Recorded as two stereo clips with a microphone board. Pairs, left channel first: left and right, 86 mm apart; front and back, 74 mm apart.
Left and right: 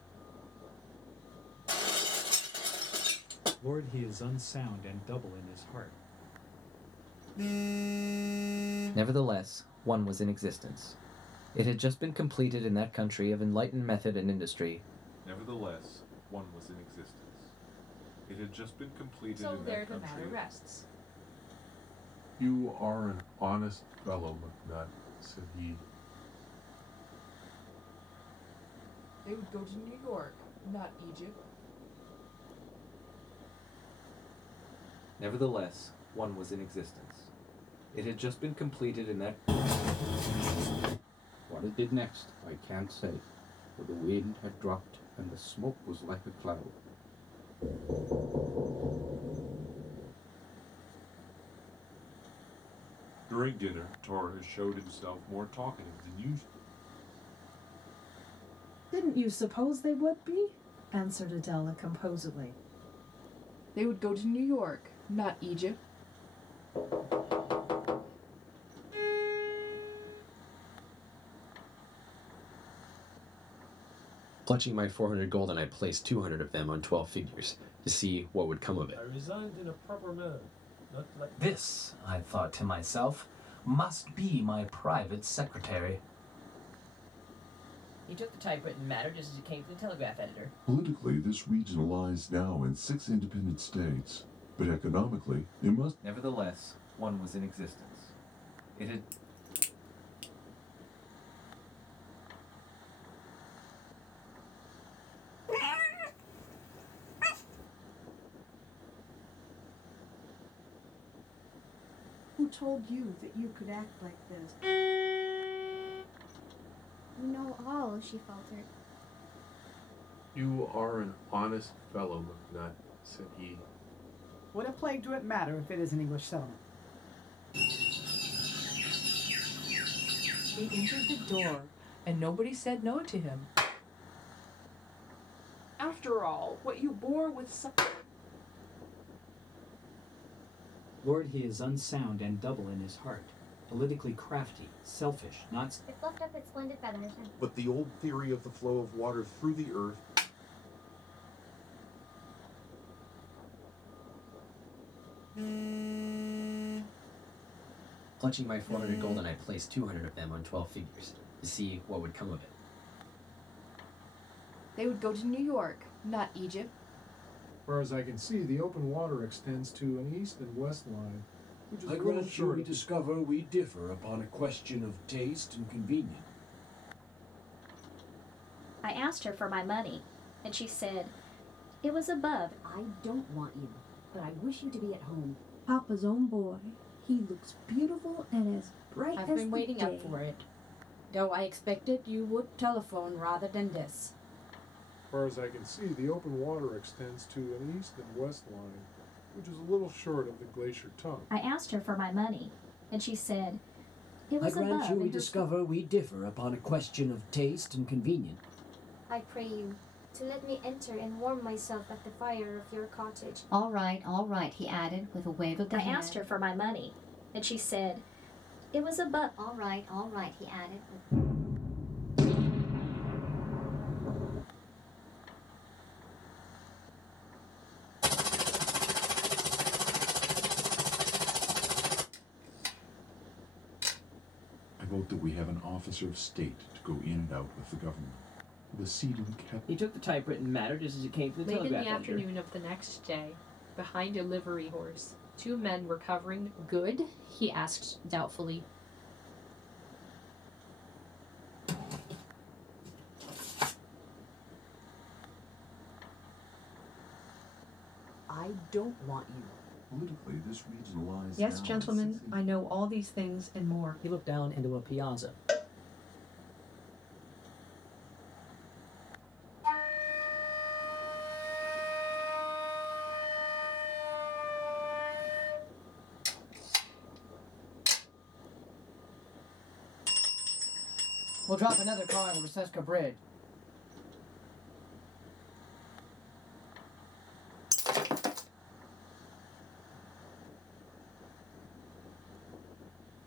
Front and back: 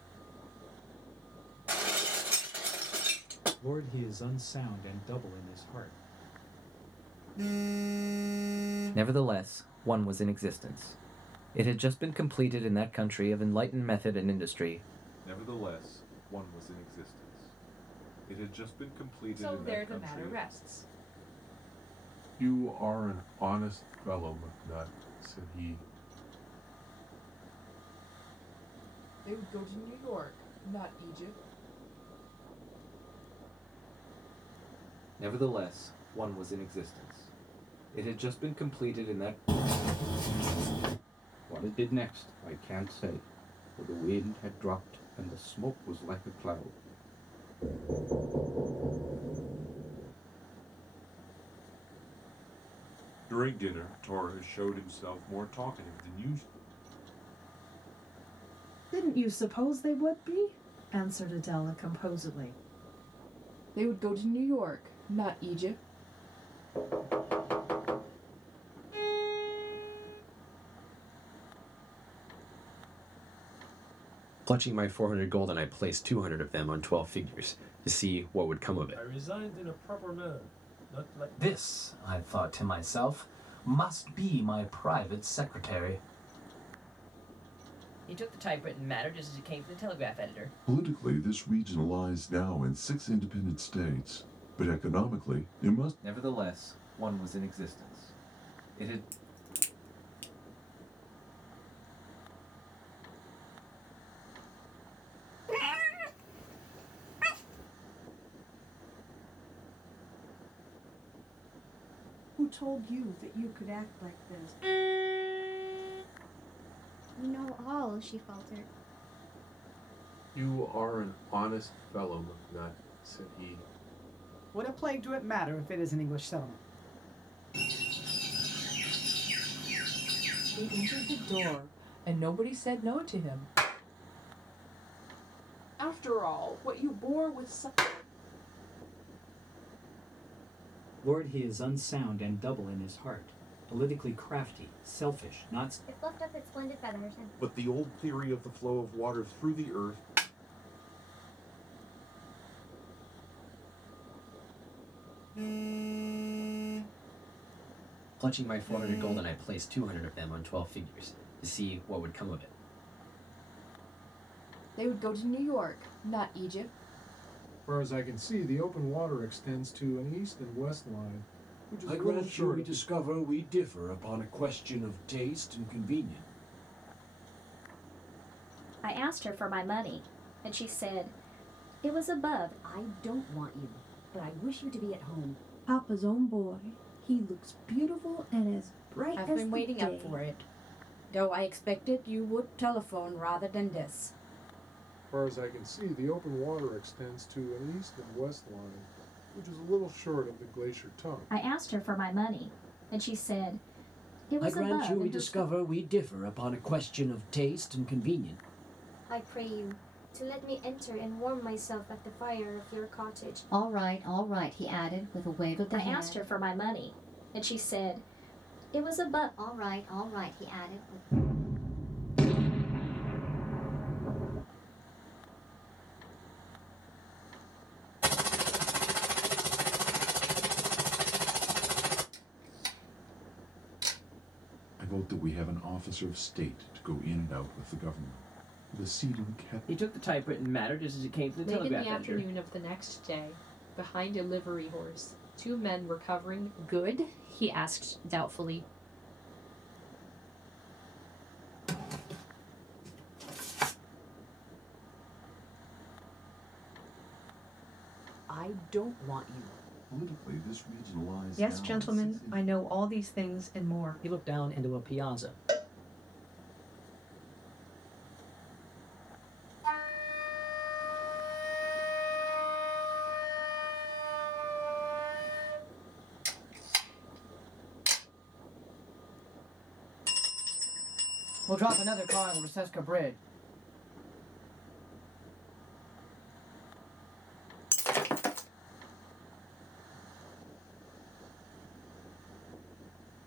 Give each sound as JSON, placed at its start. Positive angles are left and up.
{"t": 1.7, "sound": "dishes clattering", "azimuth_deg": -110, "distance_m": 1.3}
{"t": 3.6, "sound": "a man speaking", "azimuth_deg": 30, "distance_m": 0.7}
{"t": 6.2, "sound": "a phone buzzing", "azimuth_deg": 145, "distance_m": 0.9}
{"t": 8.9, "sound": "a man speaking", "azimuth_deg": -120, "distance_m": 0.5}
{"t": 15.2, "sound": "a man speaking", "azimuth_deg": -10, "distance_m": 1.2}
{"t": 19.4, "sound": "a woman speaking", "azimuth_deg": -120, "distance_m": 1.4}
{"t": 22.4, "sound": "a man speaking", "azimuth_deg": -115, "distance_m": 1.5}
{"t": 29.2, "sound": "a woman speaking", "azimuth_deg": 35, "distance_m": 1.1}
{"t": 35.2, "sound": "a man speaking", "azimuth_deg": 150, "distance_m": 0.7}
{"t": 39.5, "sound": "a bird", "azimuth_deg": -10, "distance_m": 1.2}
{"t": 41.5, "sound": "a man speaking", "azimuth_deg": -65, "distance_m": 0.6}
{"t": 47.6, "sound": "knocking", "azimuth_deg": -110, "distance_m": 1.2}
{"t": 53.3, "sound": "a man speaking", "azimuth_deg": -50, "distance_m": 1.0}
{"t": 58.9, "sound": "a woman speaking", "azimuth_deg": -40, "distance_m": 1.6}
{"t": 63.8, "sound": "a woman speaking", "azimuth_deg": -175, "distance_m": 0.5}
{"t": 66.8, "sound": "knocking", "azimuth_deg": 65, "distance_m": 0.6}
{"t": 68.9, "sound": "a violin", "azimuth_deg": -40, "distance_m": 1.4}
{"t": 74.5, "sound": "a man speaking", "azimuth_deg": -125, "distance_m": 0.5}
{"t": 79.0, "sound": "a man speaking", "azimuth_deg": -100, "distance_m": 1.2}
{"t": 81.4, "sound": "a man speaking", "azimuth_deg": -40, "distance_m": 1.6}
{"t": 88.1, "sound": "a man speaking", "azimuth_deg": -90, "distance_m": 1.2}
{"t": 90.7, "sound": "a man speaking", "azimuth_deg": -80, "distance_m": 0.8}
{"t": 96.0, "sound": "a man speaking", "azimuth_deg": -155, "distance_m": 1.0}
{"t": 99.1, "sound": "a crack", "azimuth_deg": -30, "distance_m": 0.6}
{"t": 105.5, "sound": "a cat meowing", "azimuth_deg": 120, "distance_m": 0.6}
{"t": 112.4, "sound": "a woman speaking", "azimuth_deg": -130, "distance_m": 1.3}
{"t": 114.6, "sound": "a violin", "azimuth_deg": -145, "distance_m": 0.8}
{"t": 117.2, "sound": "a woman speaking", "azimuth_deg": -110, "distance_m": 0.7}
{"t": 120.3, "sound": "a man speaking", "azimuth_deg": 20, "distance_m": 1.1}
{"t": 124.5, "sound": "a man speaking", "azimuth_deg": 80, "distance_m": 0.6}
{"t": 127.5, "sound": "a bird", "azimuth_deg": -75, "distance_m": 1.2}
{"t": 130.6, "sound": "a woman speaking", "azimuth_deg": 180, "distance_m": 0.8}
{"t": 133.6, "sound": "a clap", "azimuth_deg": -55, "distance_m": 1.3}
{"t": 135.8, "sound": "a woman speaking", "azimuth_deg": 15, "distance_m": 0.9}
{"t": 137.8, "sound": "a clap", "azimuth_deg": 85, "distance_m": 0.6}
{"t": 141.0, "sound": "a man speaking", "azimuth_deg": -125, "distance_m": 1.3}
{"t": 145.9, "sound": "a woman speaking", "azimuth_deg": -40, "distance_m": 1.5}
{"t": 147.4, "sound": "a man speaking", "azimuth_deg": 50, "distance_m": 0.8}
{"t": 150.2, "sound": "a snare drum", "azimuth_deg": -120, "distance_m": 1.0}
{"t": 155.3, "sound": "a phone buzzing", "azimuth_deg": 50, "distance_m": 0.8}
{"t": 158.2, "sound": "a man speaking", "azimuth_deg": -55, "distance_m": 1.3}
{"t": 164.8, "sound": "a woman speaking", "azimuth_deg": 5, "distance_m": 0.8}
{"t": 167.7, "sound": "a man speaking", "azimuth_deg": -45, "distance_m": 1.7}
{"t": 171.9, "sound": "a man speaking", "azimuth_deg": -125, "distance_m": 1.1}
{"t": 178.8, "sound": "a woman speaking", "azimuth_deg": -155, "distance_m": 0.8}
{"t": 182.6, "sound": "a woman speaking", "azimuth_deg": -75, "distance_m": 0.9}
{"t": 185.7, "sound": "a woman speaking", "azimuth_deg": -70, "distance_m": 0.8}
{"t": 189.2, "sound": "a woman speaking", "azimuth_deg": -55, "distance_m": 1.0}
{"t": 195.1, "sound": "a man speaking", "azimuth_deg": 145, "distance_m": 0.7}
{"t": 201.3, "sound": "a woman speaking", "azimuth_deg": -40, "distance_m": 1.6}
{"t": 204.4, "sound": "a man speaking", "azimuth_deg": 75, "distance_m": 0.8}
{"t": 209.1, "sound": "a woman speaking", "azimuth_deg": -40, "distance_m": 1.3}
{"t": 213.5, "sound": "a woman speaking", "azimuth_deg": -15, "distance_m": 1.2}
{"t": 215.7, "sound": "a woman speaking", "azimuth_deg": -30, "distance_m": 1.1}
{"t": 219.4, "sound": "a woman speaking", "azimuth_deg": -40, "distance_m": 1.3}
{"t": 221.1, "sound": "a gunshot", "azimuth_deg": -70, "distance_m": 0.8}
{"t": 228.0, "sound": "typing on a keyboard", "azimuth_deg": -115, "distance_m": 1.4}
{"t": 232.1, "sound": "a camera shutter", "azimuth_deg": -150, "distance_m": 0.8}
{"t": 234.8, "sound": "a man speaking", "azimuth_deg": -135, "distance_m": 0.8}
{"t": 239.7, "sound": "a man speaking", "azimuth_deg": -65, "distance_m": 1.2}
{"t": 241.4, "sound": "a woman speaking", "azimuth_deg": -25, "distance_m": 1.2}
{"t": 246.6, "sound": "a woman speaking", "azimuth_deg": -125, "distance_m": 0.8}
{"t": 251.7, "sound": "a drawer", "azimuth_deg": -85, "distance_m": 1.0}
{"t": 258.3, "sound": "a woman speaking", "azimuth_deg": 105, "distance_m": 0.7}
{"t": 259.9, "sound": "a man speaking", "azimuth_deg": -35, "distance_m": 1.6}
{"t": 261.4, "sound": "a woman speaking", "azimuth_deg": -75, "distance_m": 1.3}
{"t": 264.0, "sound": "a man speaking", "azimuth_deg": 70, "distance_m": 0.8}
{"t": 265.5, "sound": "a cowbell", "azimuth_deg": 180, "distance_m": 0.6}
{"t": 269.6, "sound": "a flute", "azimuth_deg": -30, "distance_m": 1.4}
{"t": 276.2, "sound": "a camera shutter", "azimuth_deg": -125, "distance_m": 1.2}
{"t": 280.1, "sound": "a bell", "azimuth_deg": 40, "distance_m": 1.0}
{"t": 281.5, "sound": "a man speaking", "azimuth_deg": -115, "distance_m": 1.5}
{"t": 287.7, "sound": "breaking glass", "azimuth_deg": -55, "distance_m": 0.5}